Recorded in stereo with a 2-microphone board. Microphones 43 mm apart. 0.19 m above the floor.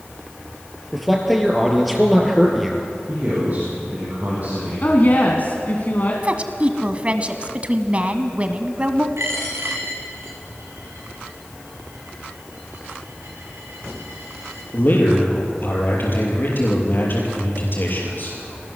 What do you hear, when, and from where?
0.9 s a man speaking: centre (ahead or behind), 4 m
3.1 s a man speaking: 40° right (ahead or behind), 9 m
4.8 s a woman speaking: 45° left (ahead or behind), 2 m
6.2 s a woman speaking: 30° right (ahead or behind), 1.3 m
9.2 s a dropped coin: 70° right (ahead or behind), 4.5 m
14.7 s a man speaking: 50° left (ahead or behind), 5.5 m